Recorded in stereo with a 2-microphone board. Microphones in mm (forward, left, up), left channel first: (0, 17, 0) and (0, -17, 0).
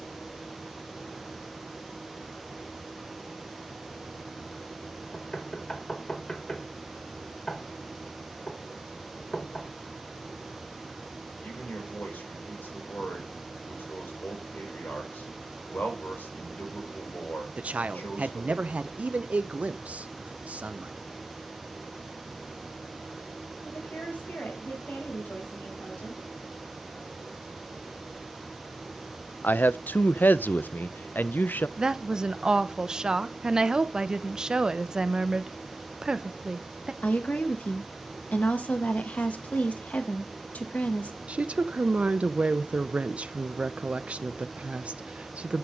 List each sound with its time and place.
5.1 s knocking: 15° left (ahead or behind), 1.3 m
11.4 s a man speaking: 85° left, 6 m
17.6 s a man speaking: 45° right (ahead or behind), 0.9 m
23.6 s a woman speaking: 70° left (ahead or behind), 6.5 m
29.4 s a man speaking: 75° left (ahead or behind), 0.5 m
31.8 s a woman speaking: 25° right (ahead or behind), 0.8 m
37.0 s a woman speaking: 55° left (ahead or behind), 1.1 m
41.3 s a woman speaking: 45° right (ahead or behind), 0.6 m